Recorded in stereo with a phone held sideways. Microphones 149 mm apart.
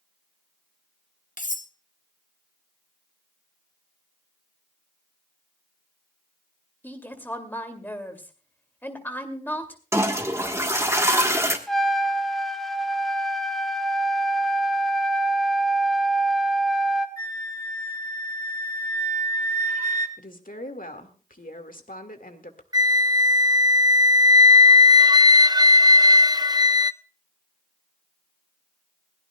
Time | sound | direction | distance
1.4 | cutlery clinking | 60° left (ahead or behind) | 0.7 m
6.8 | a woman speaking | 15° left (ahead or behind) | 2.5 m
9.9 | a toilet flushing | 20° right (ahead or behind) | 1.2 m
11.7 | a trumpet | centre (ahead or behind) | 1.2 m
17.2 | a flute | 80° right | 3 m
20.2 | a woman speaking | 70° left (ahead or behind) | 1.7 m
22.7 | a flute | 25° right (ahead or behind) | 0.5 m